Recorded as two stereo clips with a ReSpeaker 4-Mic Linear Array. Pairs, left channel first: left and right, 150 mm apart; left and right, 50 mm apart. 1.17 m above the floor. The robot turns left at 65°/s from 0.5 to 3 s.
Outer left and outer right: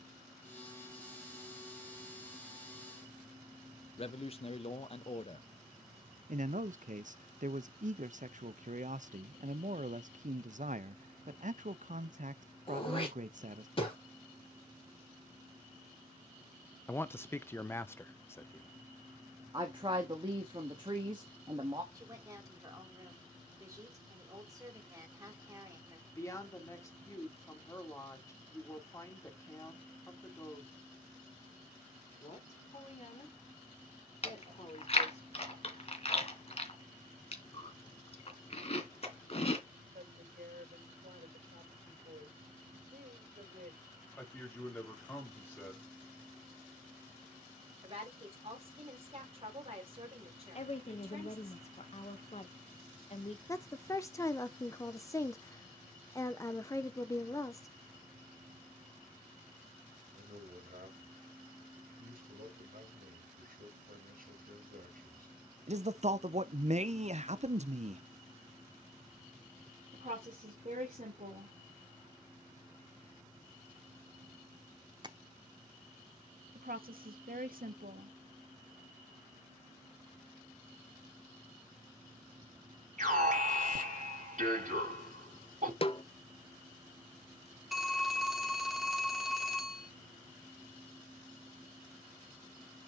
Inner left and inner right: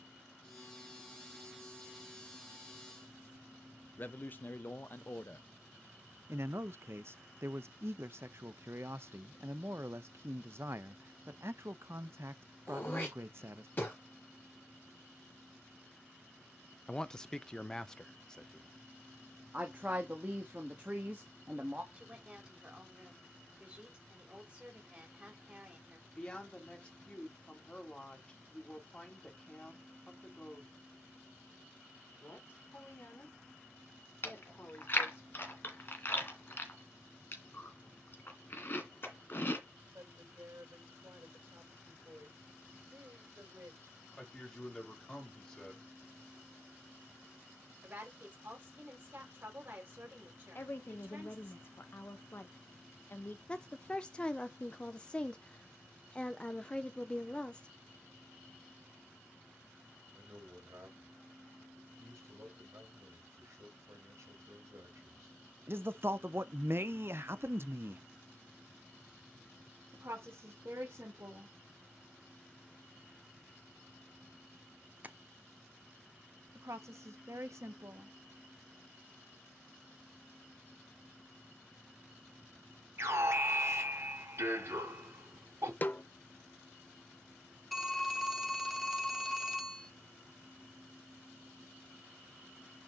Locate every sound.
4.0 s a man speaking: 40° left (ahead or behind), 0.7 m
6.3 s a man speaking: 55° right (ahead or behind), 0.6 m
12.7 s throat clearing: 35° left (ahead or behind), 4 m
16.9 s a man speaking: 15° left (ahead or behind), 0.8 m
19.5 s a woman speaking: 30° right (ahead or behind), 1.5 m
21.9 s a woman speaking: 25° right (ahead or behind), 3.5 m
26.1 s a woman speaking: 20° left (ahead or behind), 2.5 m
32.2 s a woman speaking: 50° left (ahead or behind), 4 m
34.2 s chewing: 40° left (ahead or behind), 2.5 m
39.9 s a woman speaking: 70° right (ahead or behind), 5.5 m
44.1 s a man speaking: 15° left (ahead or behind), 4 m
47.8 s a woman speaking: 40° right (ahead or behind), 4.5 m
50.5 s a woman speaking: 45° left (ahead or behind), 1.1 m
53.5 s a woman speaking: 20° left (ahead or behind), 0.6 m
60.1 s a man speaking: 75° right (ahead or behind), 5.5 m
65.7 s a man speaking: 50° right (ahead or behind), 0.6 m
69.9 s a woman speaking: 50° right (ahead or behind), 3 m
75.0 s tapping: 30° right (ahead or behind), 0.7 m
76.5 s a woman speaking: 75° right (ahead or behind), 1.5 m
83.0 s an alarm: 55° right (ahead or behind), 5.5 m
85.8 s a snare drum: 40° left (ahead or behind), 0.7 m
87.7 s a phone ringing: centre (ahead or behind), 1.5 m